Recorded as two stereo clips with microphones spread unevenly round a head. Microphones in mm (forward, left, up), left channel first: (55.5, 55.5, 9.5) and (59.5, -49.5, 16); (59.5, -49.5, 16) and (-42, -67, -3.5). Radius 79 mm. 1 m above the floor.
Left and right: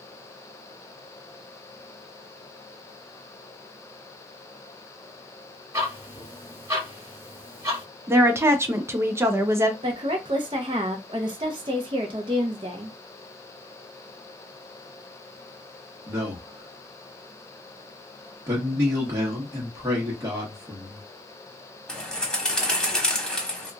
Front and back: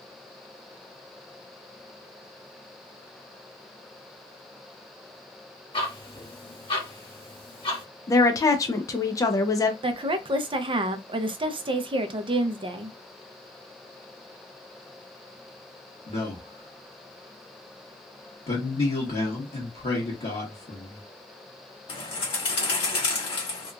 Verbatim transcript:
Their attachment to each other was at the correct list I have, or the stuff stays here till doomsday. No. But kneel down and pray to God for me.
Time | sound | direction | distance
5.7 | ticking | 25° right | 1.7 m
8.1 | a woman speaking | 40° right | 0.5 m
9.8 | a woman speaking | 145° right | 0.5 m
16.1 | a man speaking | 20° right | 1.2 m
21.9 | a bird | 5° left | 1.3 m